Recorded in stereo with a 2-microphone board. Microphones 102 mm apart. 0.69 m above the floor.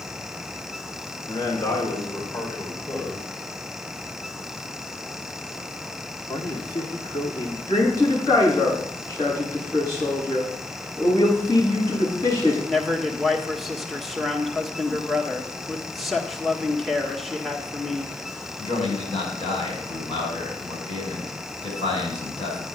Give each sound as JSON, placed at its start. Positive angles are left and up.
{"t": 1.3, "sound": "a man speaking", "side_deg": 35, "distance_m": 1.5}
{"t": 6.3, "sound": "a man speaking", "side_deg": 45, "distance_m": 1.7}
{"t": 7.7, "sound": "a woman speaking", "side_deg": 30, "distance_m": 8.0}
{"t": 12.7, "sound": "a man speaking", "side_deg": 0, "distance_m": 1.6}
{"t": 18.6, "sound": "a man speaking", "side_deg": 50, "distance_m": 5.0}